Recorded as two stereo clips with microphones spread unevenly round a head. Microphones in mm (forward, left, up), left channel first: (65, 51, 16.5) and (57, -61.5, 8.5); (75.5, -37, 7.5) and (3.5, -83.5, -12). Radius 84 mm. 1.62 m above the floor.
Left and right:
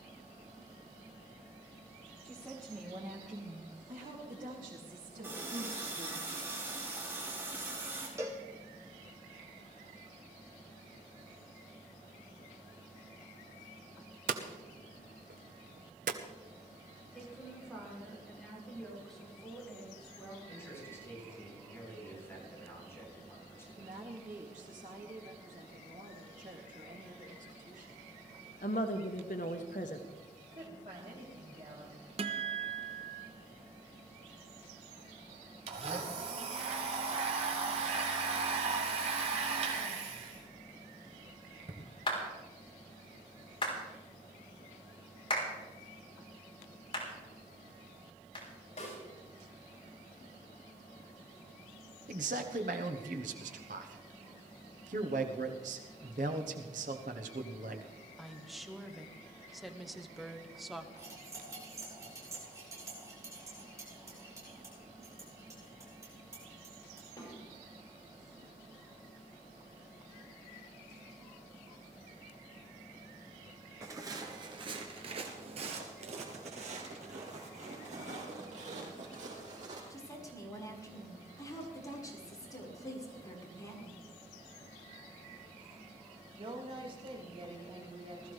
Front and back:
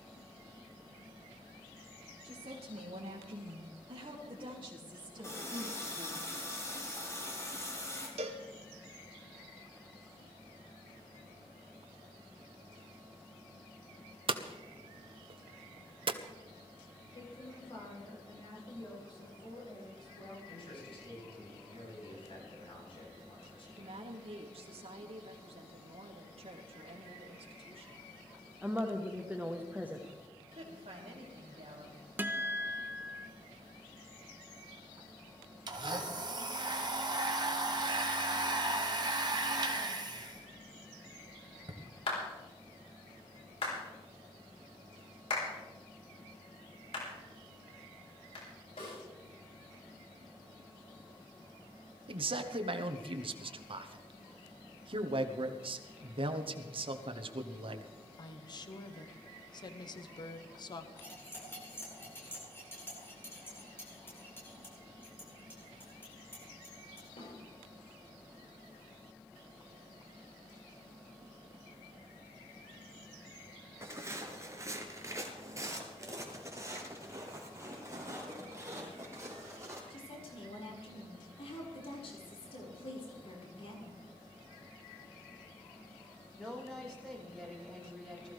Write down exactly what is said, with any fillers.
She said to me one afternoon, I hope the Duchess is still interested. A mother would have been always present. Couldn't find anything down. Exactly my own views, Mister Moffat. Here Wagbrook is balancing himself on his wooden leg. I'm sure of it, said Missus Bird softly. No nice thing getting Henrietta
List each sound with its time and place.
2.2 s a woman speaking: 175° left, 1.6 m; by 6.2 s 105° right, 4 m
5.2 s a running tap: 25° right, 5.5 m
8.2 s a cowbell: 170° right, 0.9 m
14.3 s hammering: 125° right, 0.9 m
17.1 s a woman speaking: straight ahead, 7 m
20.5 s a man speaking: 20° left, 9.5 m
23.8 s a woman speaking: 145° right, 2 m
28.6 s a woman speaking: 130° left, 1.1 m
30.4 s a woman speaking: 145° right, 3 m
32.2 s a guitar: 75° right, 0.9 m
35.7 s a blender: 120° right, 1.9 m
42.1 s a clap: 45° left, 4 m
48.8 s a snare drum: 65° left, 7 m
52.1 s a man speaking: 130° right, 1.1 m
58.2 s a woman speaking: 5° right, 1.1 m
61.0 s cutlery clinking: 30° right, 8.5 m
67.2 s a snare drum: 30° left, 5.5 m
73.8 s footsteps: 115° right, 1.6 m; by 79.8 s 85° right, 5 m
79.9 s a woman speaking: 25° left, 5 m
86.4 s a woman speaking: 50° right, 8 m